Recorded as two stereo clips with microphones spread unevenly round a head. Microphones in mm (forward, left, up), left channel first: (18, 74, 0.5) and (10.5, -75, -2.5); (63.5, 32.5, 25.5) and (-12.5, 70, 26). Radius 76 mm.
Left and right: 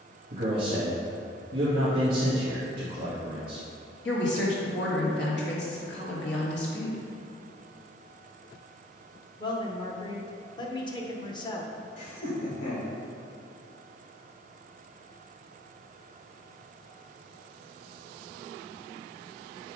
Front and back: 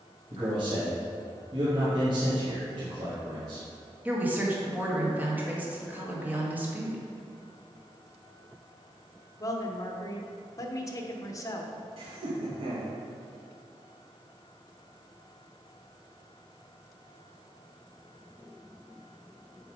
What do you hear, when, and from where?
0.3 s a man speaking: 145° right, 2.5 m
4.0 s a woman speaking: 80° left, 1.8 m
9.4 s a man speaking: 25° left, 1.1 m
12.0 s laughter: 145° left, 1.5 m